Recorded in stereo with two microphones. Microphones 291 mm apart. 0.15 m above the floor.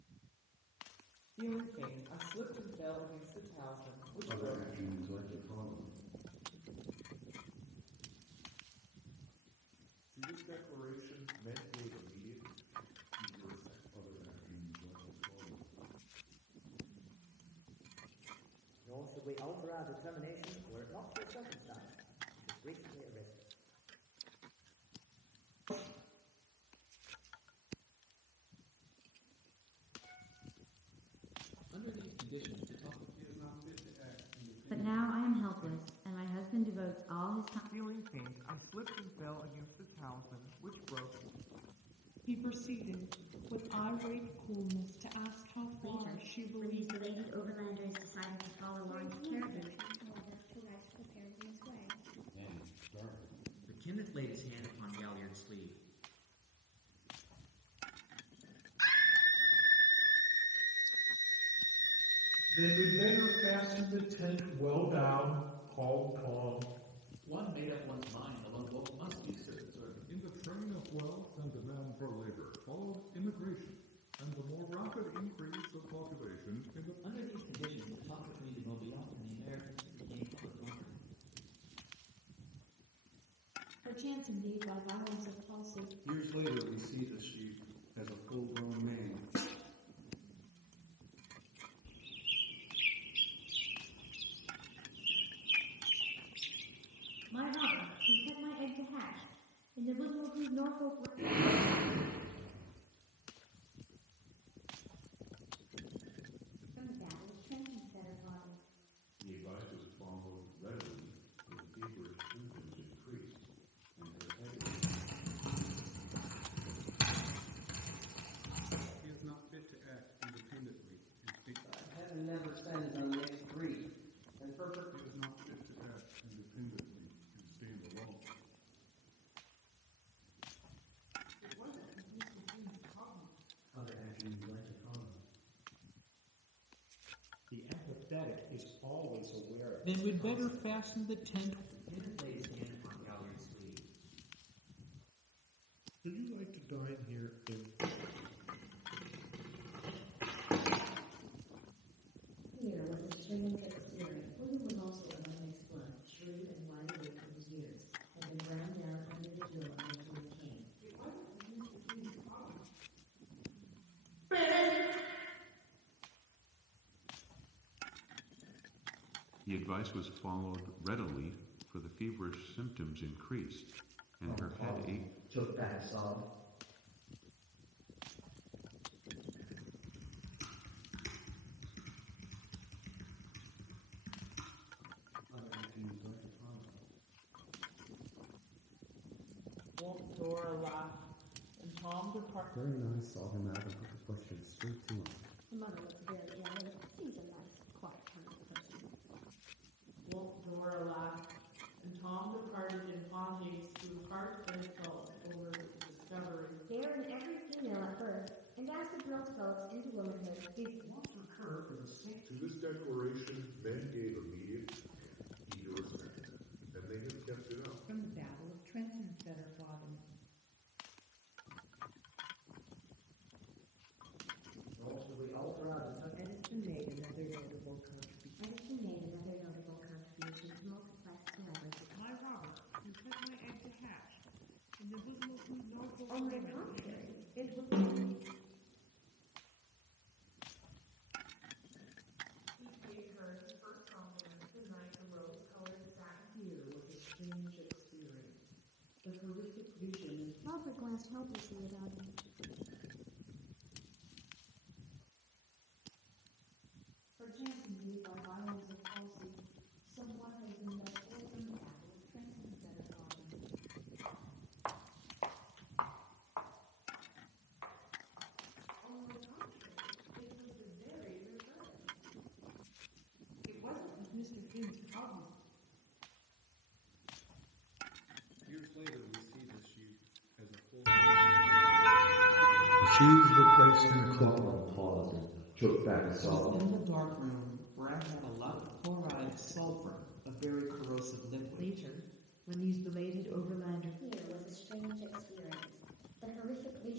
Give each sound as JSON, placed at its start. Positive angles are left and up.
{"t": 1.4, "sound": "a man speaking", "side_deg": 20, "distance_m": 4.5}
{"t": 4.3, "sound": "a man speaking", "side_deg": -5, "distance_m": 10.0}
{"t": 10.1, "sound": "a man speaking", "side_deg": 10, "distance_m": 5.5}
{"t": 13.9, "sound": "a man speaking", "side_deg": 10, "distance_m": 4.0}
{"t": 18.9, "sound": "a man speaking", "side_deg": 10, "distance_m": 3.0}
{"t": 25.7, "sound": "a snare drum", "side_deg": -20, "distance_m": 3.0}
{"t": 30.0, "sound": "a flute", "side_deg": 10, "distance_m": 6.5}
{"t": 31.7, "sound": "a man speaking", "side_deg": -20, "distance_m": 2.0}
{"t": 33.1, "sound": "a man speaking", "side_deg": -35, "distance_m": 7.5}
{"t": 34.7, "sound": "a woman speaking", "side_deg": 0, "distance_m": 1.5}
{"t": 37.7, "sound": "a man speaking", "side_deg": 5, "distance_m": 1.3}
{"t": 42.3, "sound": "a woman speaking", "side_deg": 25, "distance_m": 1.5}
{"t": 45.8, "sound": "a woman speaking", "side_deg": -40, "distance_m": 1.9}
{"t": 48.9, "sound": "a woman speaking", "side_deg": 25, "distance_m": 2.5}
{"t": 52.3, "sound": "a man speaking", "side_deg": 20, "distance_m": 4.0}
{"t": 53.7, "sound": "a man speaking", "side_deg": 45, "distance_m": 2.5}
{"t": 58.8, "sound": "a scream", "side_deg": 15, "distance_m": 1.5}
{"t": 62.5, "sound": "a man speaking", "side_deg": -35, "distance_m": 8.0}
{"t": 67.3, "sound": "a man speaking", "side_deg": -50, "distance_m": 4.5}
{"t": 70.1, "sound": "a man speaking", "side_deg": 40, "distance_m": 1.6}
{"t": 77.0, "sound": "a man speaking", "side_deg": 25, "distance_m": 5.5}
{"t": 83.8, "sound": "a woman speaking", "side_deg": -55, "distance_m": 3.0}
{"t": 86.0, "sound": "a man speaking", "side_deg": -60, "distance_m": 4.0}
{"t": 89.3, "sound": "a snare drum", "side_deg": 55, "distance_m": 1.4}
{"t": 91.8, "sound": "a bird", "side_deg": 70, "distance_m": 0.7}
{"t": 97.3, "sound": "a woman speaking", "side_deg": -45, "distance_m": 5.0}
{"t": 101.2, "sound": "a whoosh", "side_deg": -30, "distance_m": 3.0}
{"t": 106.8, "sound": "a woman speaking", "side_deg": -35, "distance_m": 3.5}
{"t": 109.2, "sound": "a man speaking", "side_deg": 20, "distance_m": 5.5}
{"t": 114.6, "sound": "typing on a keyboard", "side_deg": 55, "distance_m": 3.0}
{"t": 119.0, "sound": "a man speaking", "side_deg": -50, "distance_m": 2.5}
{"t": 121.6, "sound": "a man speaking", "side_deg": 0, "distance_m": 8.0}
{"t": 124.9, "sound": "a man speaking", "side_deg": -60, "distance_m": 2.5}
{"t": 131.4, "sound": "a woman speaking", "side_deg": -65, "distance_m": 3.5}
{"t": 133.7, "sound": "a man speaking", "side_deg": -45, "distance_m": 7.0}
{"t": 137.5, "sound": "a man speaking", "side_deg": -65, "distance_m": 2.5}
{"t": 139.8, "sound": "a man speaking", "side_deg": 20, "distance_m": 1.1}
{"t": 141.7, "sound": "a man speaking", "side_deg": -50, "distance_m": 7.0}
{"t": 146.0, "sound": "a man speaking", "side_deg": -30, "distance_m": 1.5}
{"t": 147.8, "sound": "a thud", "side_deg": -10, "distance_m": 3.0}
{"t": 152.6, "sound": "a woman speaking", "side_deg": -10, "distance_m": 8.0}
{"t": 154.4, "sound": "a woman speaking", "side_deg": -50, "distance_m": 6.5}
{"t": 160.8, "sound": "a woman speaking", "side_deg": -40, "distance_m": 8.5}
{"t": 164.3, "sound": "singing", "side_deg": -45, "distance_m": 5.5}
{"t": 169.5, "sound": "a man speaking", "side_deg": 0, "distance_m": 1.2}
{"t": 174.2, "sound": "a man speaking", "side_deg": -40, "distance_m": 7.0}
{"t": 179.4, "sound": "typing on a keyboard", "side_deg": 25, "distance_m": 2.0}
{"t": 185.3, "sound": "a man speaking", "side_deg": -75, "distance_m": 4.0}
{"t": 189.8, "sound": "a woman speaking", "side_deg": -20, "distance_m": 3.5}
{"t": 192.5, "sound": "a man speaking", "side_deg": 10, "distance_m": 1.9}
{"t": 195.5, "sound": "a woman speaking", "side_deg": -20, "distance_m": 1.1}
{"t": 200.1, "sound": "a woman speaking", "side_deg": -45, "distance_m": 5.0}
{"t": 206.7, "sound": "a woman speaking", "side_deg": -50, "distance_m": 3.5}
{"t": 210.8, "sound": "a man speaking", "side_deg": -70, "distance_m": 6.0}
{"t": 212.2, "sound": "a man speaking", "side_deg": -45, "distance_m": 5.5}
{"t": 217.9, "sound": "a woman speaking", "side_deg": -30, "distance_m": 3.0}
{"t": 224.8, "sound": "a man speaking", "side_deg": -50, "distance_m": 6.5}
{"t": 226.2, "sound": "a woman speaking", "side_deg": -25, "distance_m": 2.0}
{"t": 228.4, "sound": "a woman speaking", "side_deg": -55, "distance_m": 2.0}
{"t": 231.9, "sound": "a woman speaking", "side_deg": 30, "distance_m": 1.6}
{"t": 236.1, "sound": "a woman speaking", "side_deg": 5, "distance_m": 3.5}
{"t": 237.7, "sound": "a snare drum", "side_deg": -45, "distance_m": 5.0}
{"t": 242.6, "sound": "a woman speaking", "side_deg": -55, "distance_m": 8.0}
{"t": 246.3, "sound": "a woman speaking", "side_deg": 25, "distance_m": 4.0}
{"t": 250.4, "sound": "a woman speaking", "side_deg": -10, "distance_m": 1.5}
{"t": 257.2, "sound": "a woman speaking", "side_deg": -10, "distance_m": 8.0}
{"t": 261.3, "sound": "a woman speaking", "side_deg": 10, "distance_m": 8.0}
{"t": 264.1, "sound": "footsteps", "side_deg": -25, "distance_m": 1.3}
{"t": 268.8, "sound": "a woman speaking", "side_deg": -35, "distance_m": 8.5}
{"t": 273.5, "sound": "a woman speaking", "side_deg": -55, "distance_m": 4.0}
{"t": 278.5, "sound": "a man speaking", "side_deg": -45, "distance_m": 3.0}
{"t": 280.9, "sound": "a siren", "side_deg": 60, "distance_m": 2.5}
{"t": 282.8, "sound": "a man speaking", "side_deg": 60, "distance_m": 2.5}
{"t": 284.4, "sound": "a man speaking", "side_deg": 5, "distance_m": 4.0}
{"t": 286.2, "sound": "a woman speaking", "side_deg": -65, "distance_m": 3.5}
{"t": 291.6, "sound": "a woman speaking", "side_deg": 0, "distance_m": 3.0}
{"t": 294.0, "sound": "a woman speaking", "side_deg": 0, "distance_m": 7.5}